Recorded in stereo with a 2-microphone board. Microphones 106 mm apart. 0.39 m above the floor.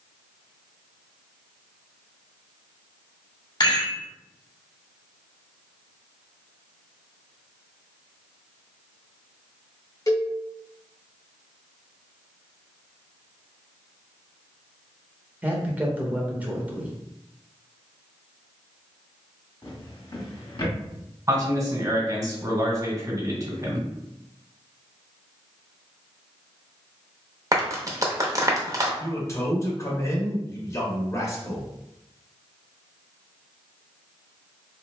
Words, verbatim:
And pick up the weapon joyfully. 'Haughtiness and arrogance were largely attributed to him. You were told to come in, you young rascal.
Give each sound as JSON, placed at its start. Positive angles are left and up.
{"t": 3.6, "sound": "a rattle", "side_deg": 40, "distance_m": 1.9}
{"t": 10.1, "sound": "a cowbell", "side_deg": 30, "distance_m": 1.0}
{"t": 15.4, "sound": "a man speaking", "side_deg": -15, "distance_m": 0.9}
{"t": 19.6, "sound": "a drawer", "side_deg": 45, "distance_m": 1.3}
{"t": 21.3, "sound": "a man speaking", "side_deg": -30, "distance_m": 1.5}
{"t": 27.5, "sound": "a clap", "side_deg": -35, "distance_m": 0.8}
{"t": 29.0, "sound": "a man speaking", "side_deg": 30, "distance_m": 1.3}